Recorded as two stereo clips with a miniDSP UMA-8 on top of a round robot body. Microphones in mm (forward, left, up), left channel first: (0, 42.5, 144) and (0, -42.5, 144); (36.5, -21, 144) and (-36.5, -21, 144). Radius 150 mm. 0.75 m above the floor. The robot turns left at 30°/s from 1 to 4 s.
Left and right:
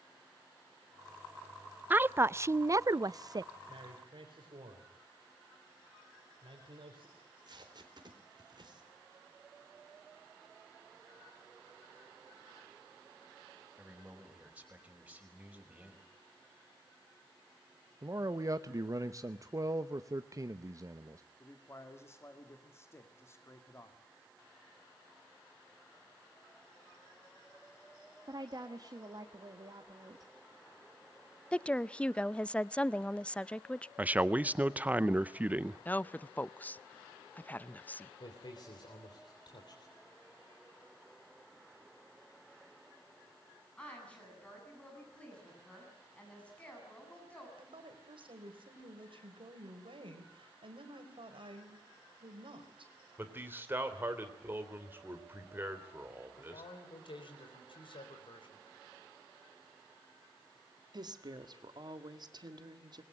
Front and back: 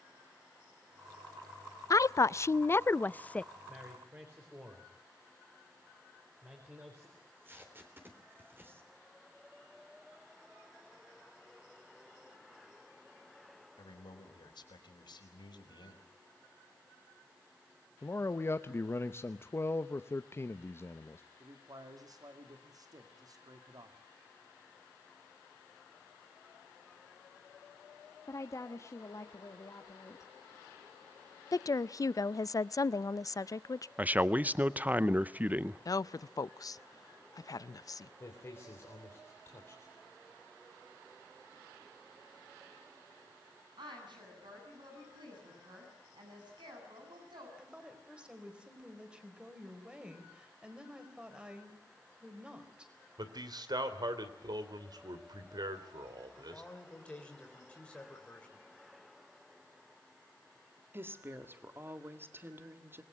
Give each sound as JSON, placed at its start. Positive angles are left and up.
{"t": 1.9, "sound": "a woman speaking", "azimuth_deg": -25, "distance_m": 0.5}
{"t": 3.7, "sound": "a man speaking", "azimuth_deg": -110, "distance_m": 4.5}
{"t": 7.2, "sound": "tape being pulled", "azimuth_deg": -120, "distance_m": 3.5}
{"t": 13.8, "sound": "a man speaking", "azimuth_deg": -15, "distance_m": 5.0}
{"t": 18.0, "sound": "a man speaking", "azimuth_deg": -50, "distance_m": 1.0}
{"t": 21.4, "sound": "a man speaking", "azimuth_deg": 150, "distance_m": 2.5}
{"t": 28.3, "sound": "a woman speaking", "azimuth_deg": -45, "distance_m": 1.5}
{"t": 31.5, "sound": "a woman speaking", "azimuth_deg": 15, "distance_m": 0.6}
{"t": 34.0, "sound": "a man speaking", "azimuth_deg": -140, "distance_m": 0.8}
{"t": 35.9, "sound": "a woman speaking", "azimuth_deg": 25, "distance_m": 0.6}
{"t": 38.2, "sound": "a man speaking", "azimuth_deg": 55, "distance_m": 3.5}
{"t": 43.8, "sound": "a woman speaking", "azimuth_deg": 170, "distance_m": 8.5}
{"t": 47.6, "sound": "a woman speaking", "azimuth_deg": -105, "distance_m": 4.5}
{"t": 53.2, "sound": "a man speaking", "azimuth_deg": -155, "distance_m": 3.0}
{"t": 56.4, "sound": "a man speaking", "azimuth_deg": 75, "distance_m": 4.5}
{"t": 60.9, "sound": "a woman speaking", "azimuth_deg": -120, "distance_m": 2.0}